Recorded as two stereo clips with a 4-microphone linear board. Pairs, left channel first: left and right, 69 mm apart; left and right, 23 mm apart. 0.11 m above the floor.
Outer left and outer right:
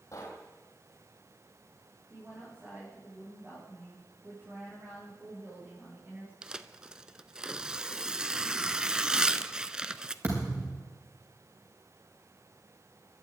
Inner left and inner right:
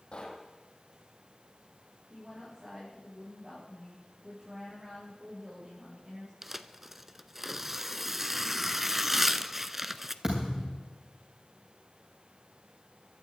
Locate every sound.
0.1 s knocking: 45° left (ahead or behind), 3.5 m
2.1 s a woman speaking: 25° right (ahead or behind), 6.5 m
6.4 s tearing paper: 10° right (ahead or behind), 0.6 m
10.2 s a thud: 40° right (ahead or behind), 6 m